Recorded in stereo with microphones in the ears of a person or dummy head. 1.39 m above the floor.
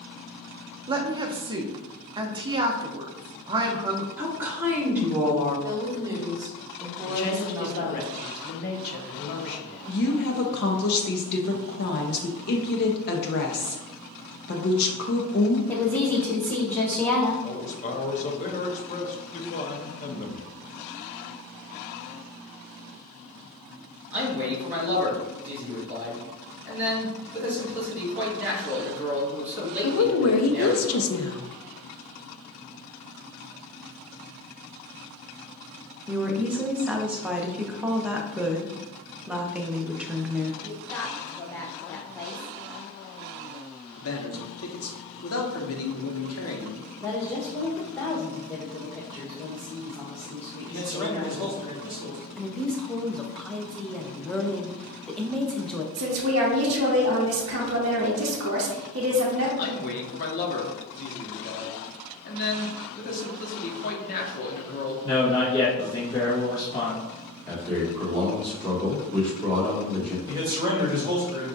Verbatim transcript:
Let me have soup, and tea afterwards. I am hungry. How kind you all are. Fill the news. Change is directed to the nature of emotion. You have accomplished these different crimes with impudent address. But which could only... It was easy to deceive Gentiana. Those powers of air expressed decline and them. I'm waiting for my lover, Daisy replied. And then, with a simplicity quite natural in a girl who was so late... I wonder where he is just now. You were easily satisfied if you call that good, laughingly returned Mary. We've got to go back to that place. Banners with tickets, without permitting the women carrying them. That is just one of the thousands of little pictures one sees on the sea street. And surrender is also very crystals. And in these homes of piety and learning, the inmates enjoy it. Since we are mutually on this complimentary discourse, it is of no... I'm waiting for my lover, Daisy replied. And then, with a simplicity quite natural in a girl... No, not yet. The thing bearer will respond. After a prolonged struggle, which brought up Legend, he had surrendered his holster.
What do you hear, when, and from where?
0.9 s a woman speaking: 30° right (ahead or behind), 0.7 m
4.2 s a woman speaking: 5° right (ahead or behind), 1.5 m
5.6 s a woman speaking: 20° right (ahead or behind), 1.1 m
7.1 s a man speaking: 55° left (ahead or behind), 1.2 m
9.9 s a woman speaking: 60° left (ahead or behind), 0.8 m
15.7 s a woman speaking: 5° left (ahead or behind), 0.6 m
17.4 s a man speaking: 40° left (ahead or behind), 1.0 m
24.1 s a man speaking: 5° right (ahead or behind), 2 m
29.8 s a woman speaking: 80° left, 0.7 m
36.1 s a woman speaking: 10° right (ahead or behind), 0.7 m
40.6 s a woman speaking: 10° left (ahead or behind), 0.7 m
44.0 s a man speaking: 65° left (ahead or behind), 1.0 m
47.0 s a woman speaking: 15° left (ahead or behind), 0.8 m
50.7 s a man speaking: 15° left (ahead or behind), 1.4 m
52.4 s a woman speaking: centre (ahead or behind), 0.6 m
56.0 s a woman speaking: 55° right (ahead or behind), 0.7 m
59.6 s a man speaking: 50° left (ahead or behind), 1.3 m
65.0 s a man speaking: 30° left (ahead or behind), 1.4 m
67.5 s a man speaking: 10° left (ahead or behind), 1.9 m
70.2 s a man speaking: 25° right (ahead or behind), 1.7 m